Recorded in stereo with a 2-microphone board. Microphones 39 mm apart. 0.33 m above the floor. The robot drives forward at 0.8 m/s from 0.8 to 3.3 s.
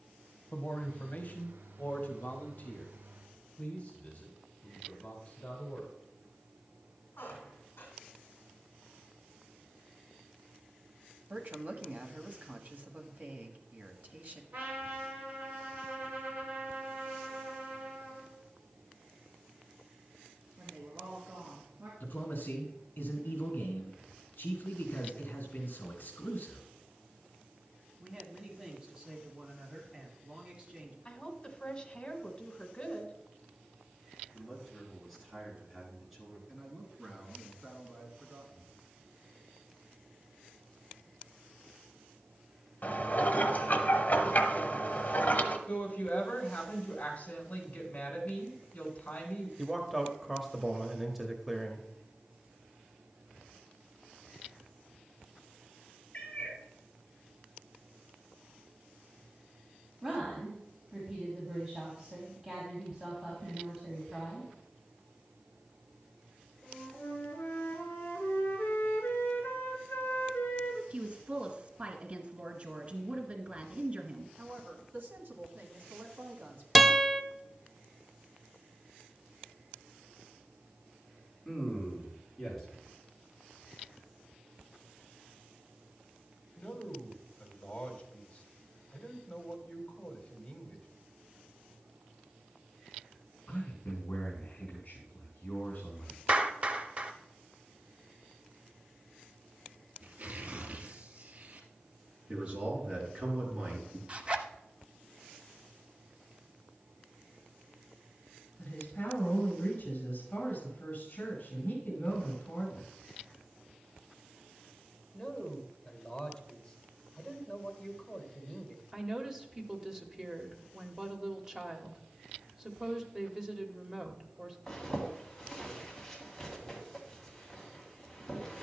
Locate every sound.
0.5 s a man speaking: 40° left (ahead or behind), 1.7 m
7.2 s a squeak: 60° left (ahead or behind), 2.5 m
11.3 s a woman speaking: 45° right (ahead or behind), 1.6 m
14.5 s a trumpet: 50° right (ahead or behind), 5.5 m
20.6 s a woman speaking: 50° right (ahead or behind), 3.5 m
22.0 s a man speaking: 60° left (ahead or behind), 3 m
28.0 s a man speaking: 20° right (ahead or behind), 3.5 m
31.1 s a woman speaking: 25° left (ahead or behind), 1.5 m
34.3 s a man speaking: centre (ahead or behind), 4 m
36.5 s a man speaking: 15° right (ahead or behind), 3 m
42.8 s dishes clattering: 45° left (ahead or behind), 1.1 m
45.7 s a woman speaking: 40° left (ahead or behind), 3.5 m
49.6 s a man speaking: 5° right (ahead or behind), 1.0 m
56.1 s a cat meowing: 35° left (ahead or behind), 2.5 m
60.0 s a woman speaking: 15° right (ahead or behind), 3 m
66.6 s a flute: 65° left (ahead or behind), 2 m
70.9 s a woman speaking: 40° right (ahead or behind), 2.5 m
74.4 s a woman speaking: 55° right (ahead or behind), 2 m
76.8 s a guitar: 5° right (ahead or behind), 0.8 m
81.5 s a man speaking: 5° left (ahead or behind), 4.5 m
86.6 s a man speaking: 30° left (ahead or behind), 2 m
93.5 s a man speaking: 50° left (ahead or behind), 3 m
96.3 s a clap: 35° right (ahead or behind), 0.8 m
100.0 s tearing paper: 45° right (ahead or behind), 2 m
102.3 s a man speaking: 25° right (ahead or behind), 4.5 m
104.1 s a zipper: 30° right (ahead or behind), 0.8 m
108.6 s a woman speaking: 45° left (ahead or behind), 3.5 m
115.1 s a man speaking: 20° left (ahead or behind), 1.5 m
118.9 s a woman speaking: 15° right (ahead or behind), 1.3 m
124.7 s a zipper: 15° left (ahead or behind), 2.5 m